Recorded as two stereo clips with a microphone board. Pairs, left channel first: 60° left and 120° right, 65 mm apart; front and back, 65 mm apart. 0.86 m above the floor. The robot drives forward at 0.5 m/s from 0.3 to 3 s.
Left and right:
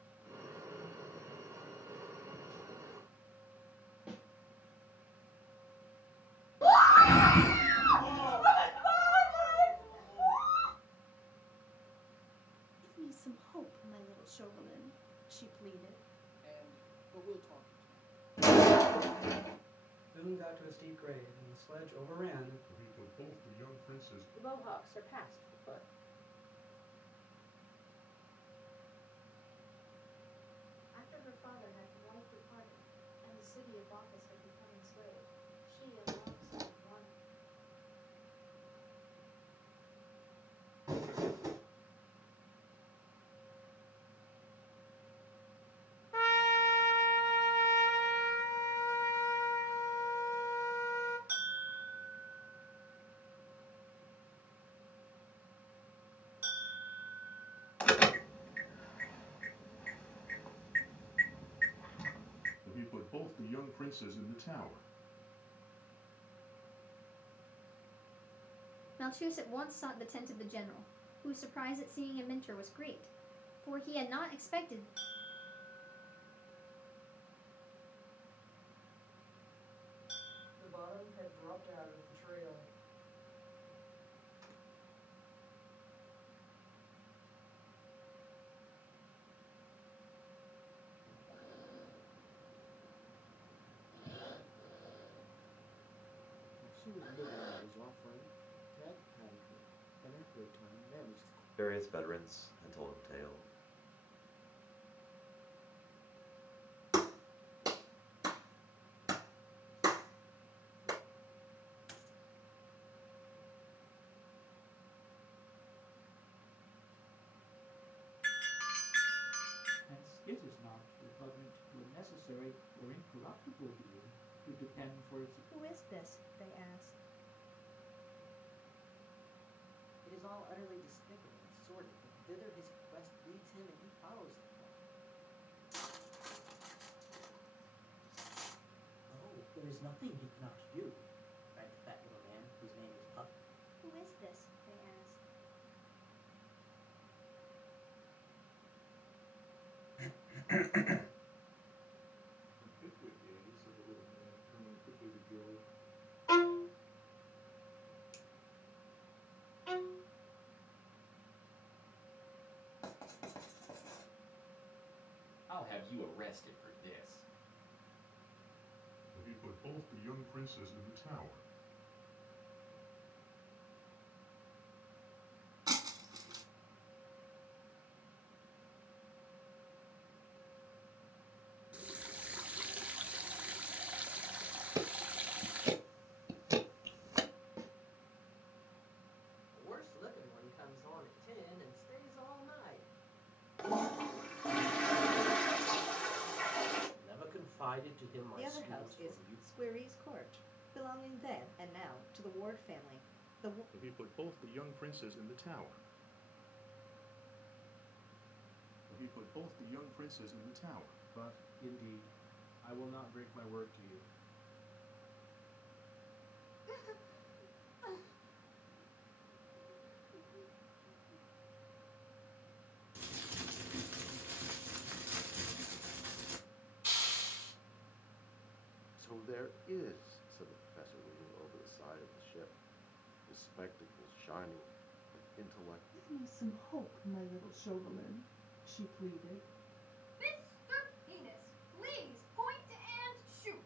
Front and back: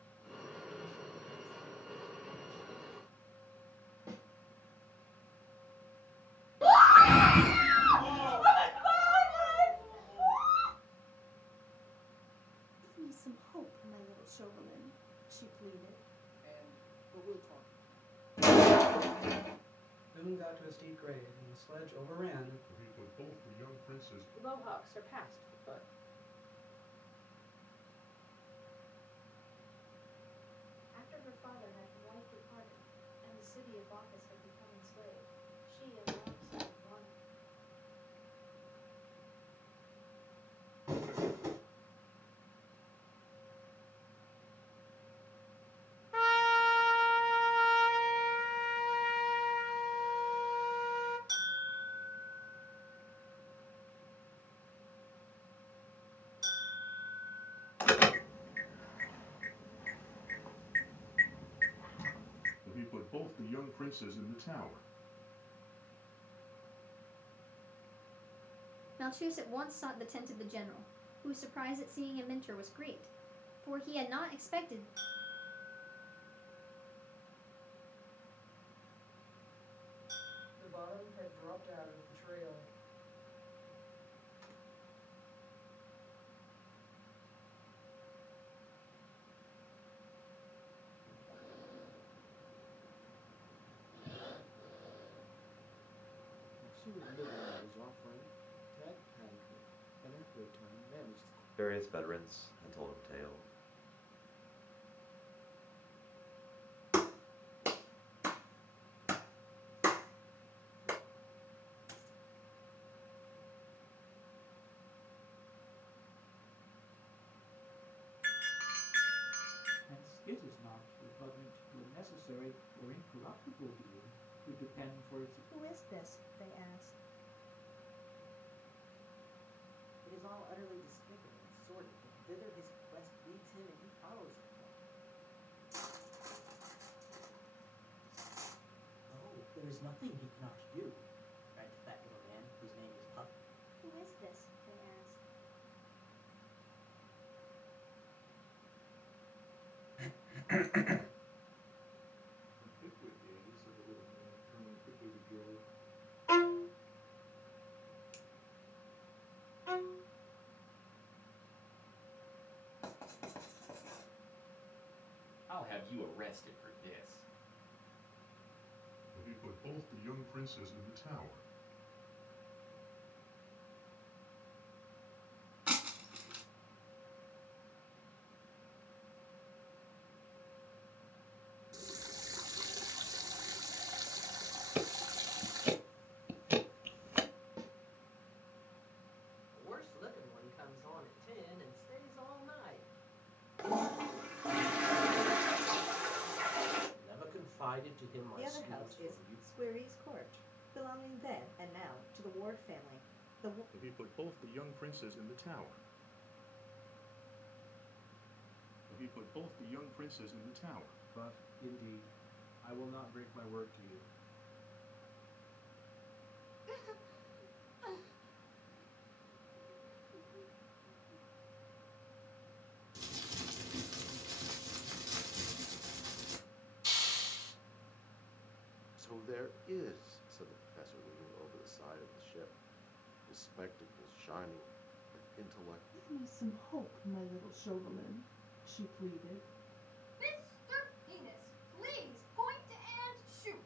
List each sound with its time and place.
4.1 s a snare drum: 165° left, 1.8 m
6.6 s a scream: 90° left, 1.2 m
12.8 s a woman speaking: 155° left, 1.0 m
16.4 s a man speaking: 155° left, 1.7 m
18.4 s a door slam: 35° left, 2 m
20.1 s a man speaking: 170° right, 2 m
22.7 s a man speaking: 40° left, 2.5 m
24.4 s a woman speaking: 85° left, 2.5 m
30.9 s a woman speaking: 75° left, 3 m
36.1 s a squeak: 105° right, 0.5 m
40.9 s crumpling: 145° right, 2 m
46.1 s a trumpet: 90° left, 1.0 m
51.3 s a bell: straight behind, 3 m
57.8 s an alarm: 25° left, 0.9 m
62.6 s a man speaking: 40° left, 1.2 m
69.0 s a woman speaking: 120° left, 0.8 m
75.0 s a bell: 165° left, 2 m
80.6 s a woman speaking: 175° right, 3 m
84.4 s snoring: 145° right, 2 m
91.1 s breathing: 55° left, 2.5 m
96.6 s a man speaking: 70° left, 1.0 m
101.6 s a man speaking: 55° left, 1.0 m
106.9 s a clap: 135° right, 2 m
111.9 s a dropped coin: 150° left, 2 m
118.2 s a doorbell: 125° left, 1.4 m
119.9 s a man speaking: 40° left, 1.6 m
125.5 s a woman speaking: 20° left, 0.5 m
130.1 s a man speaking: 135° left, 1.3 m
135.7 s cutlery clinking: 150° left, 0.7 m
139.1 s a man speaking: 175° left, 2 m
143.8 s a woman speaking: 150° left, 1.4 m
150.0 s throat clearing: 75° left, 3 m
152.6 s a man speaking: 170° left, 1.4 m
156.3 s a violin: 45° left, 0.5 m
158.1 s a finger snap: 70° left, 1.3 m
159.7 s a violin: 140° left, 0.8 m
162.8 s writing: 50° left, 2.0 m
165.5 s a man speaking: 55° left, 1.8 m
169.1 s a man speaking: 175° right, 3 m
175.7 s breaking glass: 115° right, 0.7 m
181.7 s a running tap: 170° left, 0.6 m
184.8 s ticking: 130° right, 0.6 m
187.6 s a snare drum: 155° right, 0.7 m
189.5 s a woman speaking: 75° left, 2 m
193.6 s a toilet flushing: 120° left, 1.1 m
197.0 s a man speaking: straight behind, 1.7 m
198.4 s a woman speaking: 165° left, 0.9 m
203.7 s a man speaking: 165° right, 0.6 m
208.9 s a man speaking: 120° right, 0.8 m
211.1 s a man speaking: 35° left, 1.3 m
216.7 s a gasp: 90° left, 0.7 m
222.9 s crumpling: straight behind, 1.1 m
226.8 s a hiss: straight behind, 3 m
229.0 s a man speaking: 110° left, 0.6 m
235.9 s a woman speaking: 40° left, 1.2 m
240.2 s a shout: straight behind, 1.8 m